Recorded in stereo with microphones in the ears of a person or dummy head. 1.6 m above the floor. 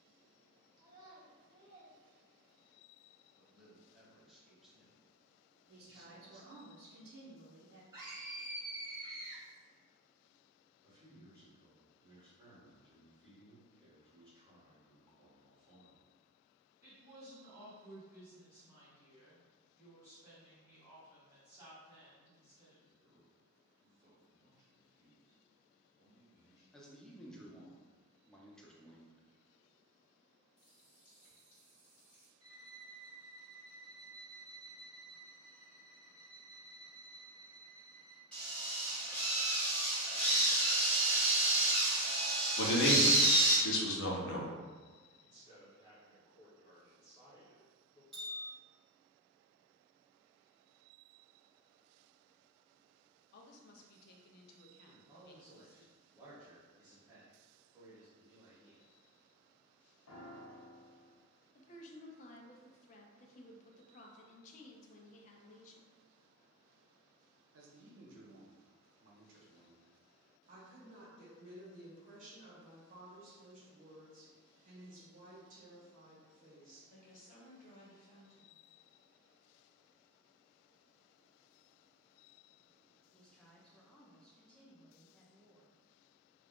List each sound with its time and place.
0.8 s a child speaking: 25° right (ahead or behind), 0.7 m; by 2.9 s 30° right (ahead or behind), 1.8 m
3.4 s a man speaking: 5° right (ahead or behind), 1.0 m
5.7 s a woman speaking: 60° right (ahead or behind), 0.7 m
7.9 s a scream: 20° right (ahead or behind), 1.9 m
10.8 s a man speaking: 25° right (ahead or behind), 1.5 m
16.8 s a woman speaking: 15° right (ahead or behind), 1.9 m
22.9 s a man speaking: 20° right (ahead or behind), 1.5 m
26.7 s a man speaking: centre (ahead or behind), 0.7 m
30.6 s a running tap: 50° left (ahead or behind), 1.2 m
32.4 s a violin: 20° right (ahead or behind), 1.7 m
38.3 s a drill: 5° left (ahead or behind), 2.0 m
42.6 s a man speaking: 65° left (ahead or behind), 0.8 m
45.2 s a man speaking: 25° left (ahead or behind), 1.9 m
48.1 s a bell: 5° left (ahead or behind), 1.1 m
53.3 s a woman speaking: 50° left (ahead or behind), 0.6 m
54.9 s a man speaking: 15° right (ahead or behind), 0.8 m
60.1 s a piano: 85° left, 1.0 m
61.5 s a woman speaking: 40° left (ahead or behind), 0.6 m
67.5 s a man speaking: 65° right (ahead or behind), 0.9 m
70.5 s a woman speaking: 40° right (ahead or behind), 1.3 m
76.9 s a woman speaking: 45° left (ahead or behind), 1.2 m
83.1 s a woman speaking: 5° left (ahead or behind), 0.5 m